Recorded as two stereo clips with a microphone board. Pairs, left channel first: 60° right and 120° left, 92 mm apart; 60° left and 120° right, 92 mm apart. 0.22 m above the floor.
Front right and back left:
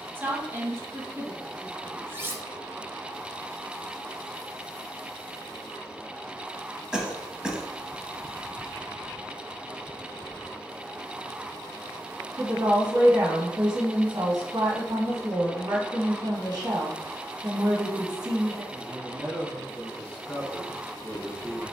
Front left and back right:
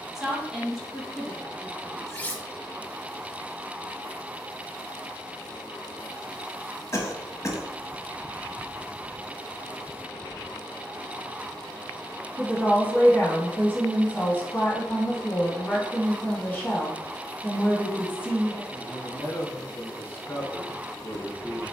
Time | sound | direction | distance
0.1 | a woman speaking | 160° left | 1.4 m
2.1 | cutlery clinking | 105° left | 0.8 m
6.9 | a cough | 45° left | 1.1 m
12.4 | a woman speaking | 120° left | 2.0 m
18.7 | a man speaking | 5° left | 2 m